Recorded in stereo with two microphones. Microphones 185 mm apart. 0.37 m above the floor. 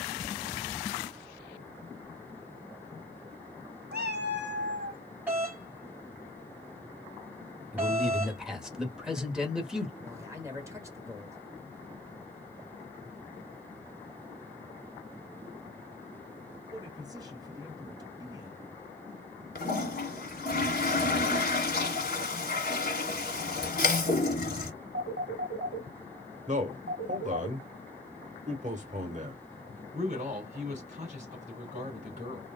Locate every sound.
3.9 s a cat meowing: 60° right (ahead or behind), 0.7 m; by 5.0 s 75° right (ahead or behind), 1.3 m
5.3 s a doorbell: 10° right (ahead or behind), 2.5 m
7.7 s a man speaking: 5° right (ahead or behind), 1.0 m
10.0 s a man speaking: 15° right (ahead or behind), 1.3 m
16.7 s a man speaking: 20° right (ahead or behind), 1.7 m
19.6 s a toilet flushing: 60° left (ahead or behind), 1.3 m
24.9 s a phone ringing: 65° right (ahead or behind), 2 m
26.5 s a man speaking: 40° right (ahead or behind), 1.0 m
29.9 s a man speaking: 40° right (ahead or behind), 2.5 m